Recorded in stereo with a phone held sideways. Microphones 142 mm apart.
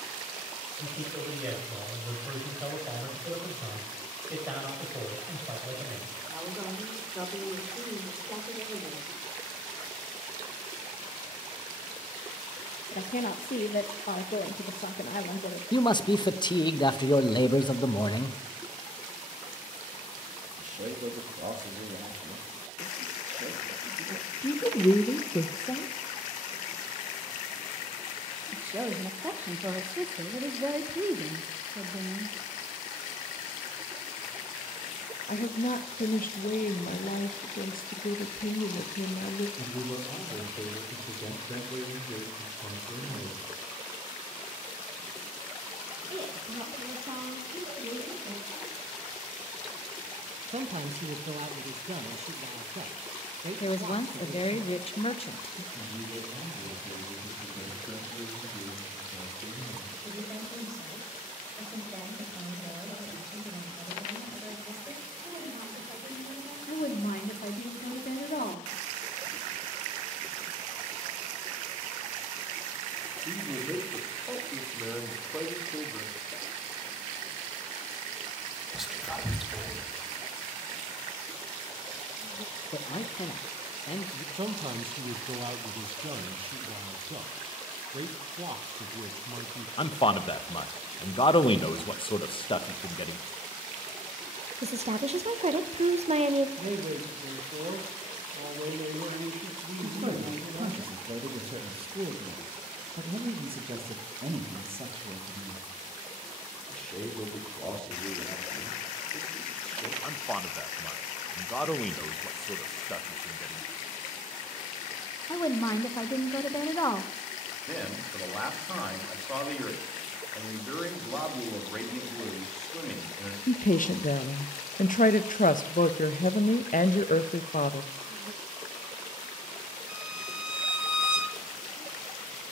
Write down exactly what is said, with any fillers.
and keep over the edge wall. Look for your toe bottom to the tongue. Get down off the floor and fight like a man. Allegany, dropping your feet, stepping over. I cannot see that I'm going to the sunken island. You must be fatigued after your labors of the morning. Shake over crosses in the afternoon. You could really think so? She shows an affection for her sister that is very pleasing, said Dan. I have not finished weighing my life against the good opinion of him I look at. And we were all in favor to present that way we did in twenty minutes. It's not for the song. Sometimes he would go out with his gun and shoot wild ducks. There was once a very rich merchant. And we were all in favor to present that way we did in twenty minutes. Did you then himself? I think Dan could find more than mentioned in another one ever existed. I wouldn't mind if I didn't know Ben at all. He will make the healthiest man with fighting children. But I can't. And sometimes he would go out with his gun and shoot wild ducks. Great flocks of which might be... I'm fond of that mutt, and God only knows what sort of stuff he's been getting. This establishes my credit. Proves my any... Hey, wait, therefore, although they were consciously flirted with certain school girls, but never even suggested anything sexual to me. Shade will be crossing you after. I'm fond of that mutt, and God only knows what sort of stuff he's been getting. I wouldn't mind if I didn't go to bed at all. Then, for the last time, I saw the earth, an enduring globule of radiant blue swimming in a... Be patient, darling, and try to trust both your heavenly and your earthly Father.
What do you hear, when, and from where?
0.8 s a man speaking: 15° right (ahead or behind), 5 m
6.3 s a woman speaking: 5° right (ahead or behind), 3 m
12.9 s a woman speaking: 80° left, 0.6 m
15.7 s a man speaking: 30° left (ahead or behind), 0.7 m
20.6 s a man speaking: 60° right (ahead or behind), 1.5 m
24.4 s a woman speaking: 25° left (ahead or behind), 0.6 m
28.5 s a woman speaking: 15° right (ahead or behind), 0.7 m
35.3 s a woman speaking: 75° left (ahead or behind), 0.8 m
39.6 s a man speaking: 25° left (ahead or behind), 2.5 m
46.1 s a woman speaking: 35° right (ahead or behind), 1.4 m
47.5 s a woman speaking: 50° right (ahead or behind), 5 m
50.5 s a man speaking: 50° right (ahead or behind), 0.7 m
53.6 s a woman speaking: 45° left (ahead or behind), 0.6 m
55.7 s a man speaking: 15° right (ahead or behind), 6 m
59.9 s a woman speaking: centre (ahead or behind), 3.5 m
65.2 s a woman speaking: 60° right (ahead or behind), 3 m
66.7 s a woman speaking: 75° left (ahead or behind), 1.6 m
73.2 s a man speaking: 5° right (ahead or behind), 1.9 m
78.7 s whispering: centre (ahead or behind), 1.2 m
82.7 s a man speaking: 40° left (ahead or behind), 0.6 m
84.3 s a man speaking: 40° right (ahead or behind), 0.9 m
89.8 s a man speaking: 40° left (ahead or behind), 0.7 m
94.6 s a woman speaking: 50° right (ahead or behind), 0.7 m
96.6 s a man speaking: 60° right (ahead or behind), 1.5 m
99.8 s a man speaking: 40° right (ahead or behind), 1.2 m
106.7 s a man speaking: 5° left (ahead or behind), 2.5 m
110.0 s a man speaking: 5° left (ahead or behind), 0.6 m
115.3 s a woman speaking: 25° left (ahead or behind), 0.8 m
117.7 s a man speaking: 5° left (ahead or behind), 1.9 m
123.5 s a woman speaking: 65° left (ahead or behind), 0.6 m
129.9 s a violin: 5° right (ahead or behind), 0.9 m